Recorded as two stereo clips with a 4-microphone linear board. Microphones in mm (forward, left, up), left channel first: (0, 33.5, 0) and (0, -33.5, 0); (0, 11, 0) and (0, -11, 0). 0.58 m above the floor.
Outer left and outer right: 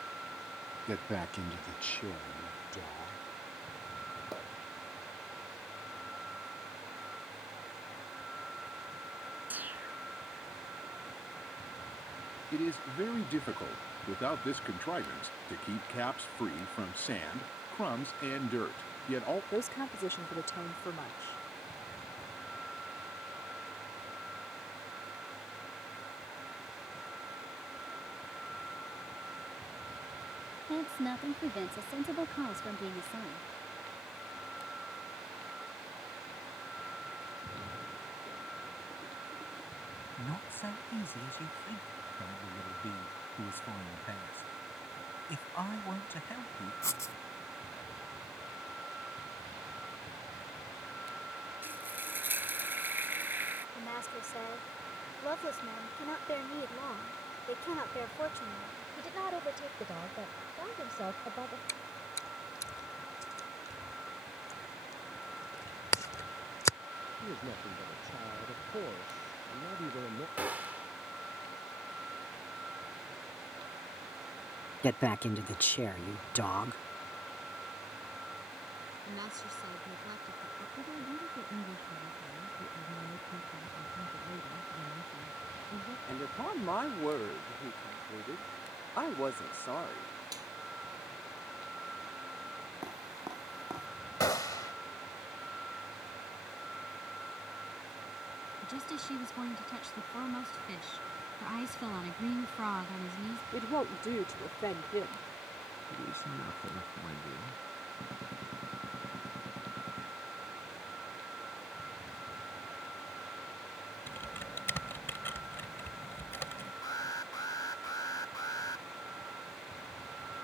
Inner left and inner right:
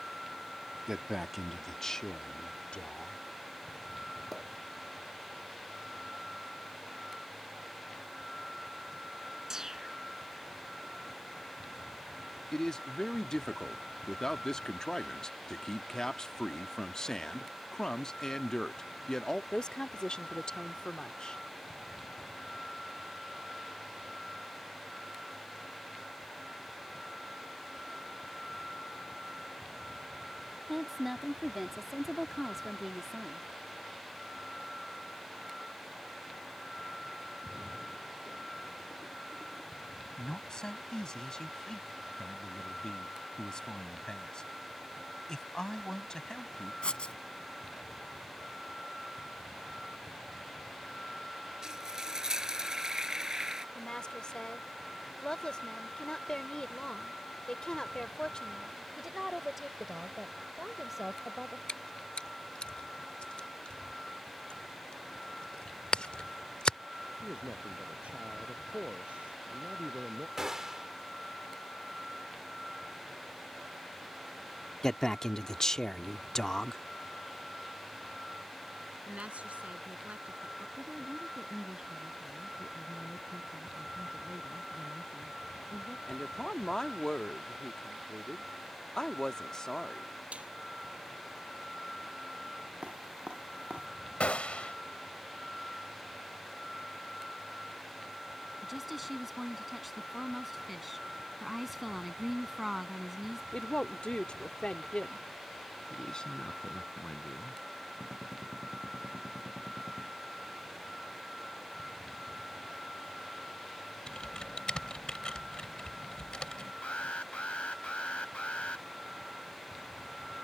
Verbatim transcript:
get back into the chin, jaw. It is very difficult, without this contrivance, to keep caps free from sand, crumbs, and dirt. Yet all this composition could atone for much. Hence, nothing prevents a sensible cause from being assigned. Not so easy as you think, cried the little bee who was flying past. If I want to help you... The master said, loveless men cannot bear need long. They cannot bear fortune long. He did not overtake the dog, but found himself above it. He is nothing but a child, of course, and not even a mo- Get back into the chair, you dog. The master said he got the particular wonderful English military who admired people and hunted ladies very much. And upon my word, he concluded, I wasn't sorry. Just as she was going to touch the foremost fish, her eyes fell on a green frog on his knees. It won't do to offend him. It is nothing, my dear.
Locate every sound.
0.9 s a man speaking: 25° right (ahead or behind); by 3.3 s 60° left (ahead or behind)
4.3 s a pop: 5° left (ahead or behind)
9.5 s a whoosh: 25° right (ahead or behind)
12.5 s a man speaking: 25° left (ahead or behind)
19.5 s a woman speaking: 40° left (ahead or behind)
30.7 s a woman speaking: 5° right (ahead or behind)
37.4 s a splash: 20° right (ahead or behind)
40.2 s a man speaking: 35° left (ahead or behind)
46.8 s writing: 50° left (ahead or behind)
51.6 s frying: 30° right (ahead or behind)
53.8 s a woman speaking: 40° left (ahead or behind)
59.0 s a woman speaking: 15° right (ahead or behind)
61.7 s chewing: 50° left (ahead or behind)
67.2 s a man speaking: 75° right (ahead or behind)
70.4 s a gunshot: 25° right (ahead or behind)
74.8 s a man speaking: 25° left (ahead or behind)
79.1 s a woman speaking: 85° right
80.8 s a woman speaking: 40° right (ahead or behind)
86.1 s a woman speaking: 30° left (ahead or behind)
90.3 s frying: 75° right (ahead or behind)
92.8 s dripping: 85° right
94.2 s a gunshot: 70° left (ahead or behind)
98.6 s a woman speaking: 5° right (ahead or behind)
103.5 s a woman speaking: 55° left (ahead or behind)
105.9 s a man speaking: 40° left (ahead or behind)
108.0 s a gunshot: 65° right (ahead or behind)
114.1 s typing on a keyboard: 40° left (ahead or behind)
116.8 s an alarm: 70° left (ahead or behind)